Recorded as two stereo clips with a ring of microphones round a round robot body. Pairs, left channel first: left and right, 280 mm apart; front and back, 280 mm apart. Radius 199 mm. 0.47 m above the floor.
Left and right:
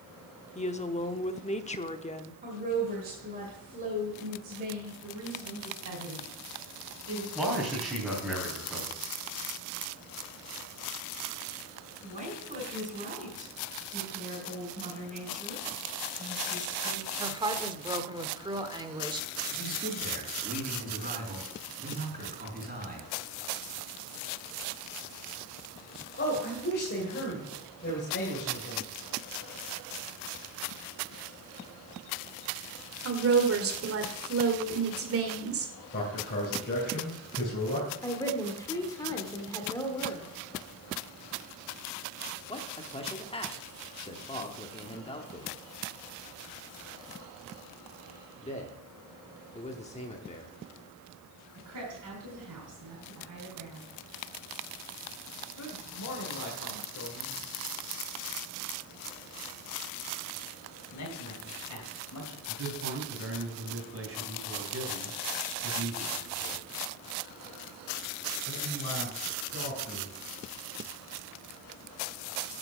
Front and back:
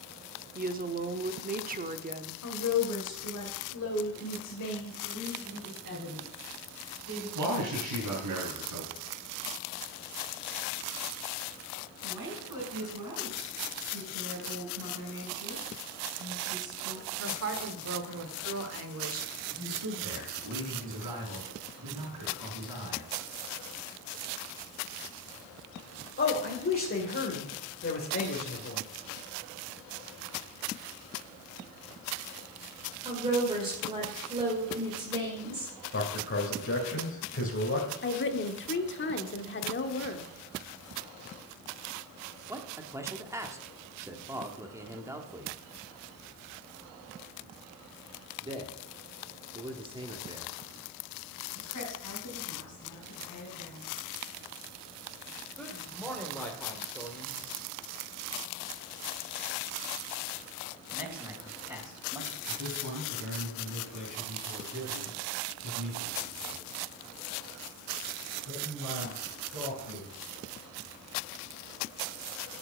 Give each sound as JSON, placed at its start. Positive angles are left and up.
{"t": 0.6, "sound": "a woman speaking", "azimuth_deg": 140, "distance_m": 0.9}
{"t": 2.4, "sound": "a woman speaking", "azimuth_deg": -30, "distance_m": 1.9}
{"t": 5.0, "sound": "a woman speaking", "azimuth_deg": -120, "distance_m": 4.0}
{"t": 7.3, "sound": "a man speaking", "azimuth_deg": 180, "distance_m": 3.5}
{"t": 12.0, "sound": "a woman speaking", "azimuth_deg": -155, "distance_m": 5.5}
{"t": 17.2, "sound": "a woman speaking", "azimuth_deg": -160, "distance_m": 1.5}
{"t": 19.5, "sound": "a man speaking", "azimuth_deg": -145, "distance_m": 5.5}
{"t": 26.2, "sound": "a man speaking", "azimuth_deg": 35, "distance_m": 2.5}
{"t": 33.0, "sound": "a woman speaking", "azimuth_deg": -110, "distance_m": 2.0}
{"t": 35.9, "sound": "a man speaking", "azimuth_deg": 30, "distance_m": 3.0}
{"t": 38.0, "sound": "a woman speaking", "azimuth_deg": 15, "distance_m": 1.2}
{"t": 42.5, "sound": "a man speaking", "azimuth_deg": 115, "distance_m": 1.3}
{"t": 48.4, "sound": "a man speaking", "azimuth_deg": 130, "distance_m": 1.2}
{"t": 51.5, "sound": "a woman speaking", "azimuth_deg": -45, "distance_m": 4.0}
{"t": 55.6, "sound": "a man speaking", "azimuth_deg": 85, "distance_m": 2.0}
{"t": 60.9, "sound": "a man speaking", "azimuth_deg": 100, "distance_m": 3.0}
{"t": 62.5, "sound": "a man speaking", "azimuth_deg": -125, "distance_m": 4.0}
{"t": 68.5, "sound": "a man speaking", "azimuth_deg": -130, "distance_m": 5.0}